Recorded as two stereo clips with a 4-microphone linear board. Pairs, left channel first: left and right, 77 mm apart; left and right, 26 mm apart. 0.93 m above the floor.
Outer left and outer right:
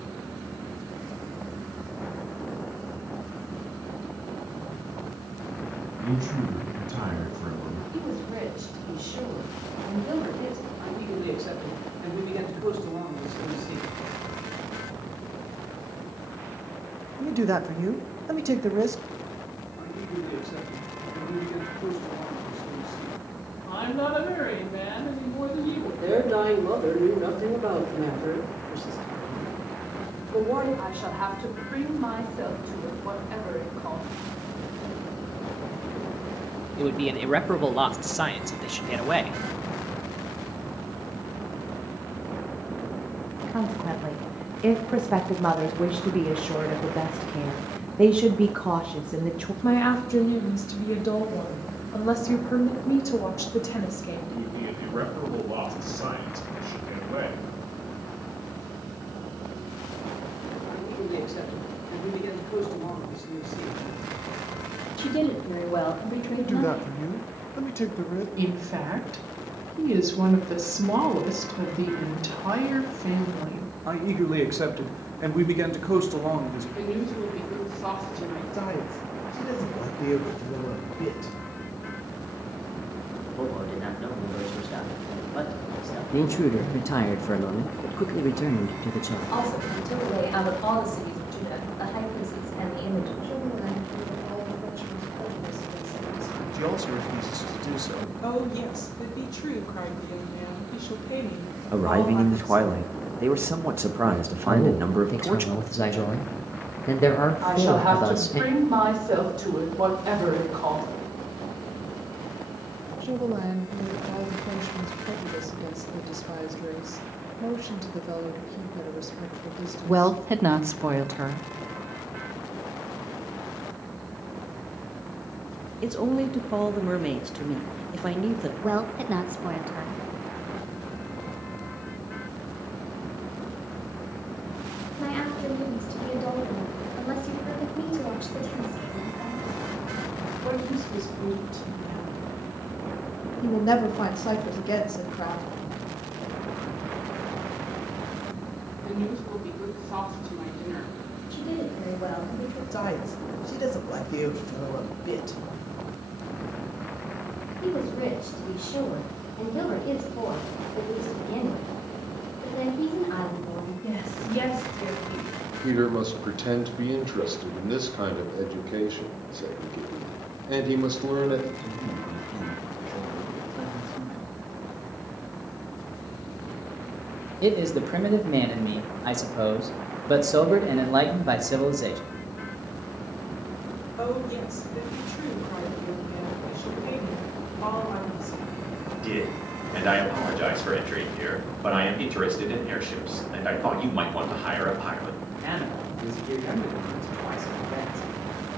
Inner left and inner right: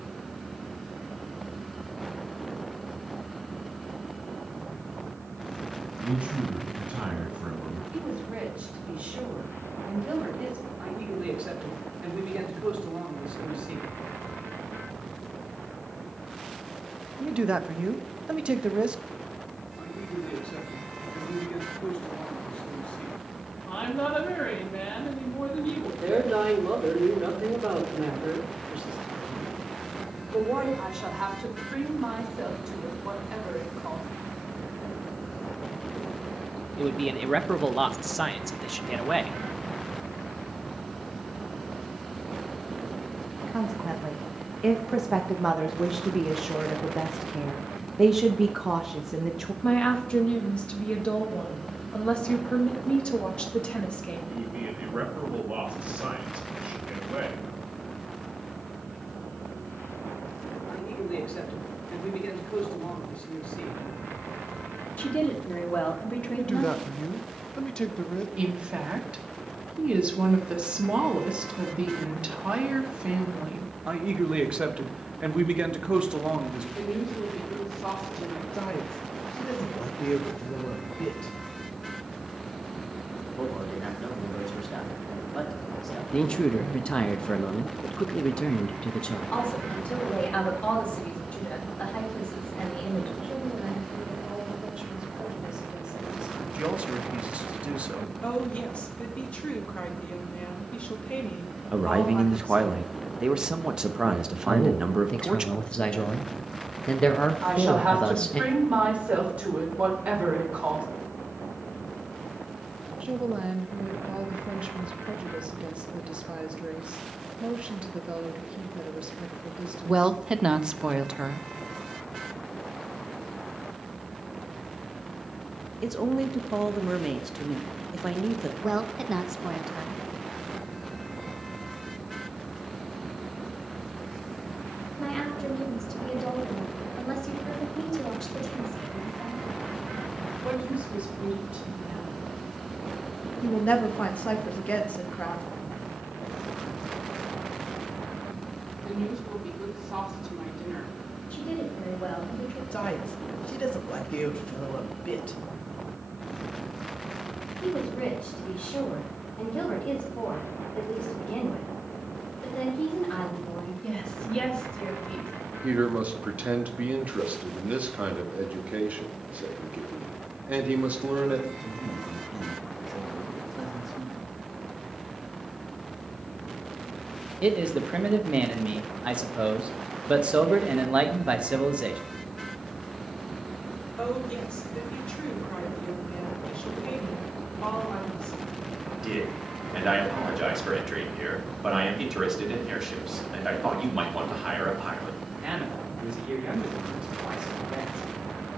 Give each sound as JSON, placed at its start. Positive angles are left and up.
{"t": 6.0, "sound": "a man speaking", "side_deg": -60, "distance_m": 5.0}
{"t": 7.9, "sound": "a woman speaking", "side_deg": -70, "distance_m": 4.5}
{"t": 10.8, "sound": "a man speaking", "side_deg": -65, "distance_m": 3.5}
{"t": 17.2, "sound": "a man speaking", "side_deg": -45, "distance_m": 0.6}
{"t": 19.8, "sound": "a man speaking", "side_deg": 55, "distance_m": 1.9}
{"t": 23.7, "sound": "a woman speaking", "side_deg": 65, "distance_m": 2.0}
{"t": 26.0, "sound": "a woman speaking", "side_deg": -50, "distance_m": 2.0}
{"t": 30.8, "sound": "a woman speaking", "side_deg": -20, "distance_m": 1.6}
{"t": 36.8, "sound": "a man speaking", "side_deg": 0, "distance_m": 0.5}
{"t": 43.5, "sound": "a woman speaking", "side_deg": -15, "distance_m": 0.6}
{"t": 49.6, "sound": "a woman speaking", "side_deg": 45, "distance_m": 1.3}
{"t": 54.3, "sound": "a man speaking", "side_deg": -70, "distance_m": 3.5}
{"t": 60.7, "sound": "a man speaking", "side_deg": 60, "distance_m": 2.5}
{"t": 65.0, "sound": "a woman speaking", "side_deg": 80, "distance_m": 1.4}
{"t": 66.3, "sound": "a man speaking", "side_deg": 35, "distance_m": 0.7}
{"t": 68.4, "sound": "a woman speaking", "side_deg": -45, "distance_m": 1.4}
{"t": 73.9, "sound": "a man speaking", "side_deg": -45, "distance_m": 0.9}
{"t": 76.8, "sound": "a woman speaking", "side_deg": -10, "distance_m": 1.6}
{"t": 78.5, "sound": "a man speaking", "side_deg": 40, "distance_m": 1.0}
{"t": 83.3, "sound": "a man speaking", "side_deg": 10, "distance_m": 2.5}
{"t": 86.1, "sound": "a man speaking", "side_deg": 40, "distance_m": 0.5}
{"t": 89.3, "sound": "a woman speaking", "side_deg": 65, "distance_m": 3.0}
{"t": 93.2, "sound": "a woman speaking", "side_deg": -40, "distance_m": 2.5}
{"t": 96.5, "sound": "a man speaking", "side_deg": -55, "distance_m": 0.8}
{"t": 98.2, "sound": "a woman speaking", "side_deg": 55, "distance_m": 1.6}
{"t": 101.7, "sound": "a man speaking", "side_deg": -30, "distance_m": 0.8}
{"t": 104.5, "sound": "a man speaking", "side_deg": 40, "distance_m": 0.8}
{"t": 107.4, "sound": "a woman speaking", "side_deg": -80, "distance_m": 3.5}
{"t": 113.0, "sound": "a woman speaking", "side_deg": -50, "distance_m": 1.0}
{"t": 119.8, "sound": "a woman speaking", "side_deg": -35, "distance_m": 0.5}
{"t": 125.8, "sound": "a woman speaking", "side_deg": -10, "distance_m": 0.5}
{"t": 128.6, "sound": "a woman speaking", "side_deg": -20, "distance_m": 0.6}
{"t": 135.0, "sound": "a woman speaking", "side_deg": 20, "distance_m": 2.0}
{"t": 140.4, "sound": "a woman speaking", "side_deg": -70, "distance_m": 4.5}
{"t": 143.4, "sound": "a woman speaking", "side_deg": 65, "distance_m": 1.0}
{"t": 148.8, "sound": "a woman speaking", "side_deg": -20, "distance_m": 2.5}
{"t": 151.3, "sound": "a woman speaking", "side_deg": 75, "distance_m": 2.5}
{"t": 152.7, "sound": "a man speaking", "side_deg": 50, "distance_m": 1.1}
{"t": 157.6, "sound": "a woman speaking", "side_deg": 75, "distance_m": 3.0}
{"t": 163.8, "sound": "a woman speaking", "side_deg": 40, "distance_m": 1.9}
{"t": 165.6, "sound": "a man speaking", "side_deg": -75, "distance_m": 1.1}
{"t": 171.6, "sound": "a man speaking", "side_deg": -10, "distance_m": 1.5}
{"t": 177.4, "sound": "a man speaking", "side_deg": -50, "distance_m": 0.8}
{"t": 184.0, "sound": "a woman speaking", "side_deg": 45, "distance_m": 3.0}
{"t": 189.0, "sound": "a man speaking", "side_deg": -20, "distance_m": 2.0}
{"t": 195.4, "sound": "a man speaking", "side_deg": -45, "distance_m": 3.0}